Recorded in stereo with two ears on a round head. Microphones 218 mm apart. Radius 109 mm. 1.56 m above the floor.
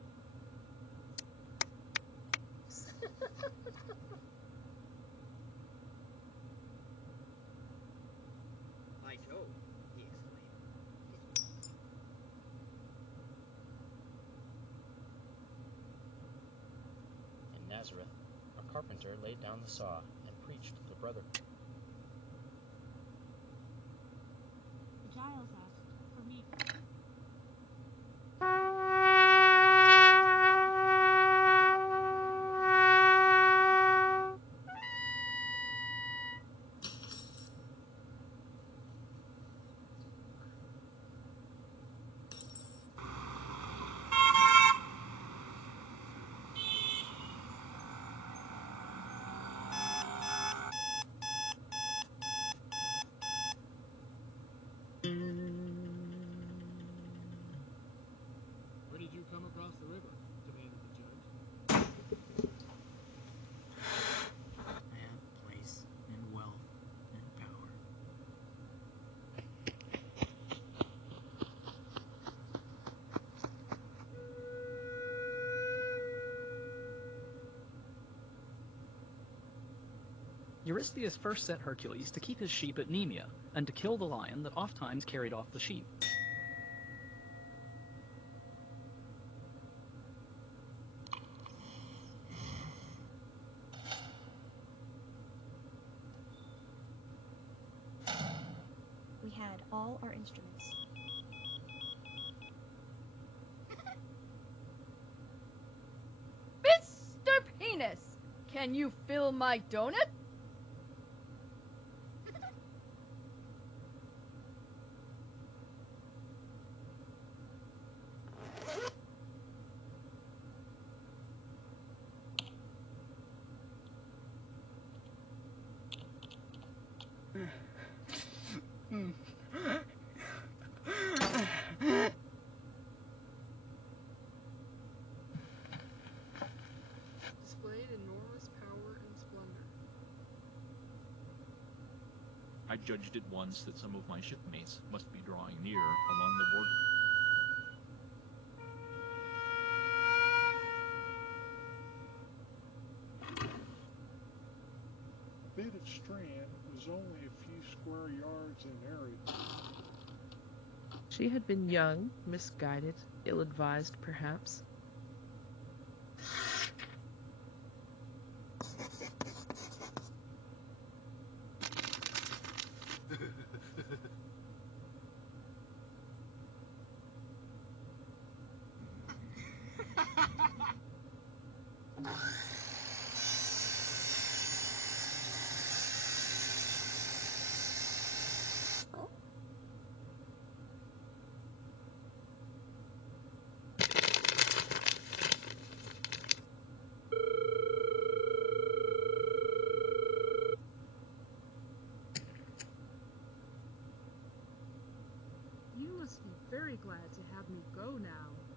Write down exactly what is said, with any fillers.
I know, he exclaimed. In Nazareth, a carpenter laid down the saw and preached to the brother. Giles asked for me. Where did you come across the river? Demanded the judge. I have place and wealth and power. Eurystheus first set Hercules to keep his sheep at Nemea, and to kill the lion that ofttimes carried off the sheep. We had all our instruments. Mister Penis, can you fill my donut? Displayed enormous power and splendor. I judged at once that some of my shipmates must be drawing near along the border. The beaded strand was only a few square yards in area. She had been young, misguided, ill-advised, perhaps. You must be very glad to have me go now.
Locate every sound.
1.2 s a clap: 45° left (ahead or behind)
2.7 s a giggle: 15° left (ahead or behind)
9.0 s a man speaking: 40° left (ahead or behind)
11.3 s breaking glass: 60° left (ahead or behind)
17.5 s a man speaking: 25° right (ahead or behind)
21.3 s a clap: 60° right (ahead or behind)
25.0 s a woman speaking: 20° right (ahead or behind)
26.5 s cutlery clinking: 40° right (ahead or behind)
28.4 s a trumpet: 5° left (ahead or behind)
34.7 s a trumpet: 5° left (ahead or behind)
36.8 s cutlery clinking: 20° left (ahead or behind)
43.0 s a car horn: 75° right (ahead or behind)
49.7 s an alarm clock: centre (ahead or behind)
55.0 s a guitar: 30° left (ahead or behind)
58.9 s a man speaking: 25° left (ahead or behind)
61.7 s breathing: 75° left (ahead or behind)
64.9 s a man speaking: 50° left (ahead or behind)
69.4 s footsteps: 30° right (ahead or behind); by 74.0 s 70° right (ahead or behind)
74.1 s a flute: 10° left (ahead or behind)
80.7 s a man speaking: 5° left (ahead or behind)
86.0 s a clink: 40° left (ahead or behind)
91.1 s breathing: 25° right (ahead or behind)
93.7 s a door slam: 20° right (ahead or behind)
99.2 s a woman speaking: 25° right (ahead or behind)
100.6 s a ringtone: 30° left (ahead or behind)
103.7 s a giggle: 80° right
106.6 s a shout: centre (ahead or behind)
112.2 s a giggle: 85° right
118.3 s a zipper: centre (ahead or behind)
122.4 s typing on a keyboard: centre (ahead or behind)
127.3 s crying: 5° right (ahead or behind)
131.2 s a gunshot: 5° left (ahead or behind)
135.3 s a zipper: 50° left (ahead or behind)
137.4 s a woman speaking: 55° right (ahead or behind)
142.7 s a man speaking: 60° right (ahead or behind)
145.7 s a flute: 45° right (ahead or behind)
148.6 s a flute: 80° left
153.2 s a thud: 60° left (ahead or behind)
155.4 s a man speaking: 40° left (ahead or behind)
159.3 s crushing: 65° left (ahead or behind)
161.1 s a woman speaking: 45° left (ahead or behind)
166.2 s tearing paper: 50° left (ahead or behind)
168.6 s writing: 15° left (ahead or behind)
171.6 s crumpling: 70° right (ahead or behind)
173.1 s laughter: 75° left (ahead or behind)
178.8 s laughter: 40° right (ahead or behind)
182.0 s sawing: 10° right (ahead or behind)
188.9 s a clink: 25° right (ahead or behind)
193.8 s crumpling: 40° left (ahead or behind)
197.1 s a ringtone: 45° right (ahead or behind)
202.2 s a squeak: 55° left (ahead or behind)
205.7 s a woman speaking: 10° left (ahead or behind)